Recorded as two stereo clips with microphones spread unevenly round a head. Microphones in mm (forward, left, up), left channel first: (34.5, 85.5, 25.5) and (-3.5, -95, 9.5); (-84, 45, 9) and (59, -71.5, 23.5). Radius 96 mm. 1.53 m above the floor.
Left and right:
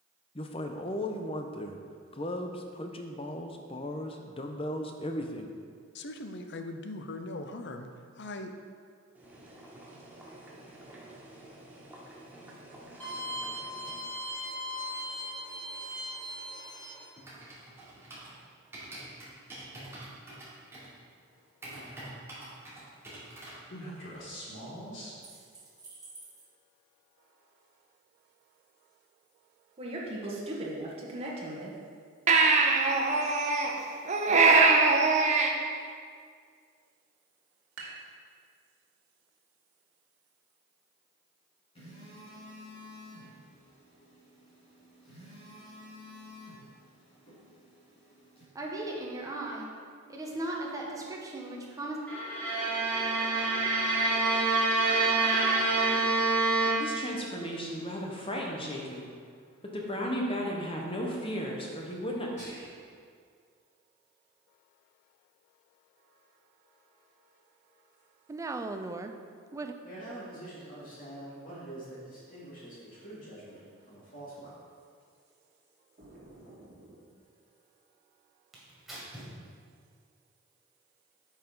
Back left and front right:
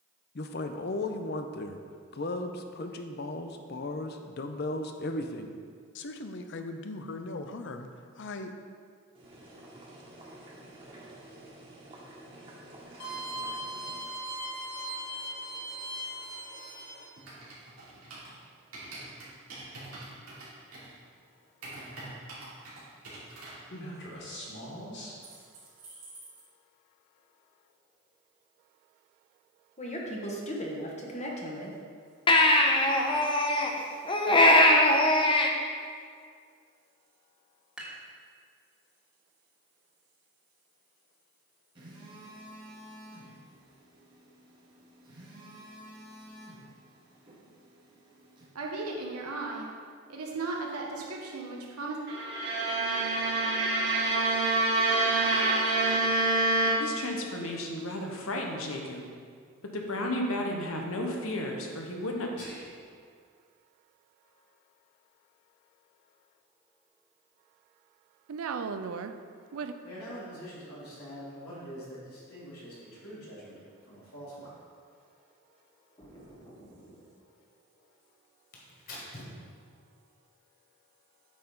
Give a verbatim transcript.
You'll find all you want there: clubs, punching balls, bars, dumbbells, everything. Certainly, I would do her no harm. I. You have dress smalls? Were your people stupid enough to connect him with? I read it in your eye. It is not of that description which promised. This transformation rather frightened Jacob, but the brownie bade him have no fears, for he would not. And now, Eleanor, what? We are now in a position to understand what it is that distinguishes a true judgment from a false one.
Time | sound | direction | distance
0.3 | a man speaking | 125° left | 0.5 m
6.0 | a man speaking | 115° left | 0.5 m
9.2 | boiling | 20° right | 1.2 m
13.0 | a violin | 155° left | 2.5 m
17.2 | typing on a keyboard | 25° right | 2.5 m
23.7 | a man speaking | 110° left | 2.5 m
25.2 | keys jangling | 30° right | 3 m
29.8 | a woman speaking | 165° right | 1.3 m
32.3 | a baby crying | 155° right | 0.6 m
37.8 | dishes clattering | 125° right | 1.6 m
41.8 | a phone buzzing | 25° left | 3 m
48.5 | a woman speaking | 30° right | 1.4 m
52.1 | a violin | straight ahead | 2.5 m
56.8 | a woman speaking | 145° left | 1.1 m
62.4 | whispering | 135° left | 1.8 m
68.3 | a woman speaking | 30° right | 0.5 m
69.8 | a man speaking | 130° left | 3 m
76.0 | a splash | 155° right | 1.7 m
78.5 | tearing paper | 165° left | 1.8 m